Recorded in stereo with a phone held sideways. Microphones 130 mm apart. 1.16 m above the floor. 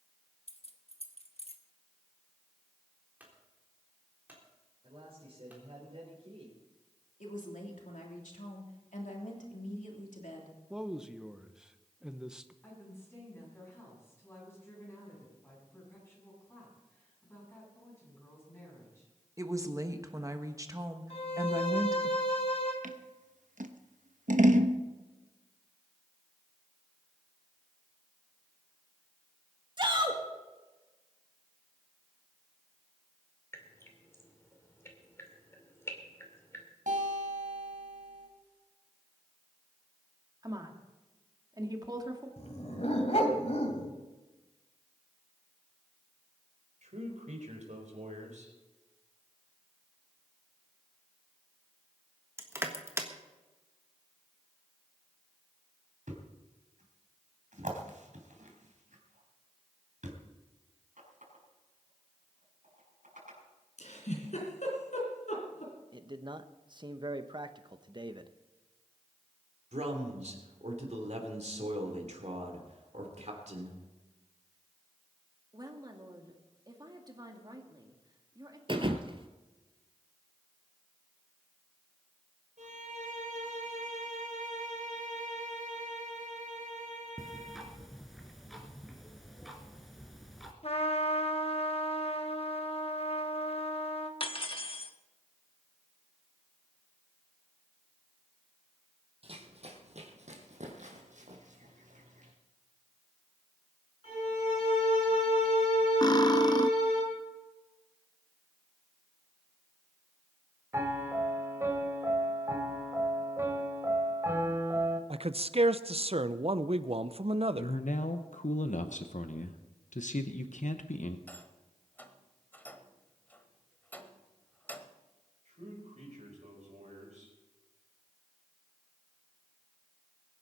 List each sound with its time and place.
0.5 s keys jangling: 50° left (ahead or behind), 1.3 m
3.2 s a clunk: 15° right (ahead or behind), 3.5 m
4.8 s a man speaking: 45° right (ahead or behind), 4 m
7.2 s a woman speaking: 75° left (ahead or behind), 3 m
10.7 s a man speaking: 5° right (ahead or behind), 0.9 m
12.6 s a woman speaking: 20° left (ahead or behind), 8.5 m
19.4 s a woman speaking: 25° right (ahead or behind), 1.2 m
21.1 s a violin: 50° left (ahead or behind), 2.5 m
22.8 s scissors: 75° right (ahead or behind), 0.9 m
29.8 s a shout: 35° right (ahead or behind), 2 m
33.5 s dripping: 20° left (ahead or behind), 2.5 m
36.9 s a guitar: 80° right, 4 m
40.4 s a woman speaking: 30° right (ahead or behind), 2 m
42.4 s a dog barking: 55° left (ahead or behind), 2 m
46.8 s a man speaking: 70° right (ahead or behind), 4 m
52.4 s crushing: 20° right (ahead or behind), 1.5 m
56.1 s a thud: 75° right (ahead or behind), 3 m
61.0 s a running tap: 85° right, 6.5 m
63.8 s a giggle: 65° left (ahead or behind), 3.5 m
65.9 s a man speaking: 35° right (ahead or behind), 0.8 m
69.7 s a man speaking: 60° right (ahead or behind), 3 m
75.5 s a woman speaking: 30° right (ahead or behind), 2 m
78.7 s a thud: 40° right (ahead or behind), 1.4 m
82.6 s a violin: 70° right (ahead or behind), 5.5 m
87.2 s ticking: centre (ahead or behind), 2.5 m
90.6 s a trumpet: 50° left (ahead or behind), 1.3 m
94.2 s cutlery clinking: 45° left (ahead or behind), 1.0 m
99.2 s running footsteps: 50° right (ahead or behind), 3 m; by 102.3 s 75° right (ahead or behind), 4 m
104.0 s a violin: 45° left (ahead or behind), 8 m
106.0 s cutlery clinking: 30° left (ahead or behind), 0.5 m
110.7 s a piano: 20° right (ahead or behind), 1.5 m
115.1 s a man speaking: 50° right (ahead or behind), 0.6 m
117.5 s a man speaking: 70° left (ahead or behind), 0.8 m
121.3 s a rattle: 15° left (ahead or behind), 1.2 m
125.5 s a man speaking: 65° right (ahead or behind), 5.5 m